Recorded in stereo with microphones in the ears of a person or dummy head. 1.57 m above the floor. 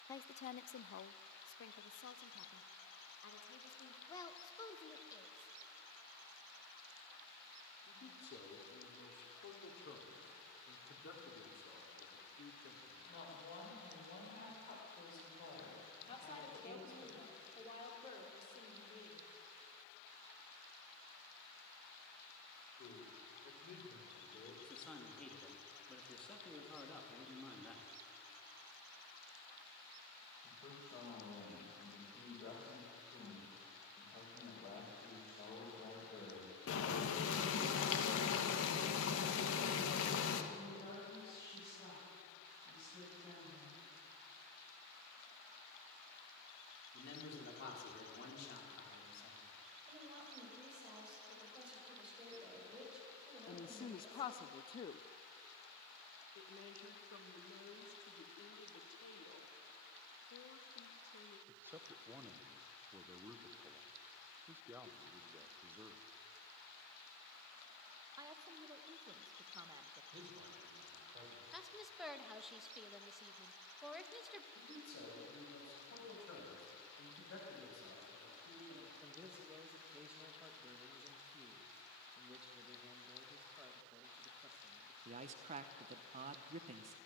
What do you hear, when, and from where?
0.1 s a woman speaking: 15° left (ahead or behind), 0.5 m; by 4.0 s 75° left (ahead or behind), 2 m
4.1 s a woman speaking: 25° left (ahead or behind), 1.4 m
7.9 s a man speaking: 55° left (ahead or behind), 4 m
13.1 s a woman speaking: 60° left (ahead or behind), 6.5 m
16.1 s a woman speaking: 40° left (ahead or behind), 4 m
22.8 s a man speaking: 45° left (ahead or behind), 5 m
24.6 s a man speaking: 10° left (ahead or behind), 2.5 m
30.4 s a man speaking: 45° left (ahead or behind), 5.5 m
36.7 s boiling: 85° left, 1.9 m
40.5 s a woman speaking: 30° left (ahead or behind), 8 m
46.9 s a man speaking: 70° left (ahead or behind), 4.5 m
49.9 s a woman speaking: 5° right (ahead or behind), 8 m
53.5 s a woman speaking: 25° left (ahead or behind), 0.6 m
56.4 s a woman speaking: 75° left (ahead or behind), 2.5 m
61.5 s a man speaking: 15° right (ahead or behind), 1.2 m
68.2 s a woman speaking: 25° right (ahead or behind), 1.2 m
70.1 s a man speaking: 30° right (ahead or behind), 5 m
71.5 s a woman speaking: centre (ahead or behind), 1.6 m
74.5 s a man speaking: 80° left, 7.5 m
79.0 s a man speaking: 5° right (ahead or behind), 1.7 m
85.0 s a man speaking: 40° right (ahead or behind), 0.8 m